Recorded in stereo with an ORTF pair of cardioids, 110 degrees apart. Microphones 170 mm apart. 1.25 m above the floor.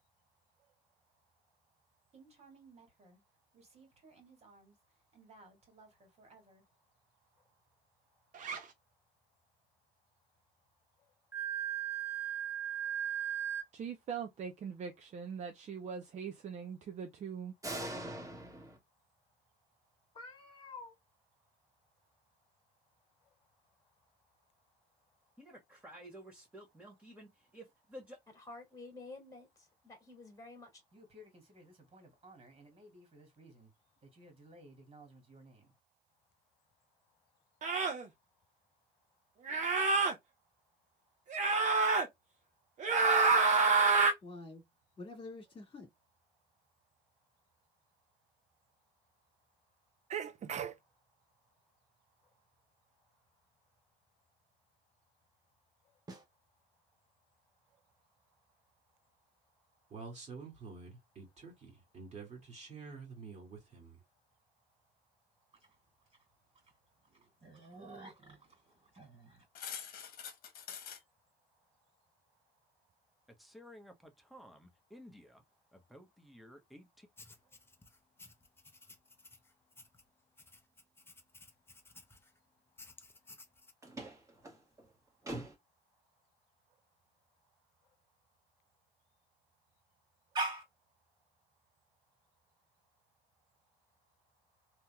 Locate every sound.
2.1 s a woman speaking: 40° right, 2.5 m
8.3 s a zipper: 50° right, 0.9 m
11.3 s a flute: 15° right, 0.6 m
13.7 s a woman speaking: 45° right, 0.6 m
17.6 s a door slam: 20° right, 1.8 m
20.1 s a cat meowing: 30° left, 1.9 m
25.4 s a man speaking: 10° right, 1.6 m
28.3 s a woman speaking: 20° left, 1.9 m
30.9 s a man speaking: 35° right, 2.5 m
37.6 s a scream: 45° right, 0.9 m
44.2 s a man speaking: 30° left, 1.9 m
50.1 s a sneeze: 45° right, 0.7 m
56.1 s a snare drum: 25° right, 1.0 m
59.9 s a man speaking: 40° right, 2.5 m
65.5 s chewing: 35° right, 2.5 m
69.5 s cutlery clinking: 65° left, 1.1 m
73.3 s a man speaking: straight ahead, 1.0 m
77.2 s writing: 15° left, 0.7 m
83.8 s a door slam: 20° right, 1.6 m
90.3 s a dog barking: 30° right, 2.5 m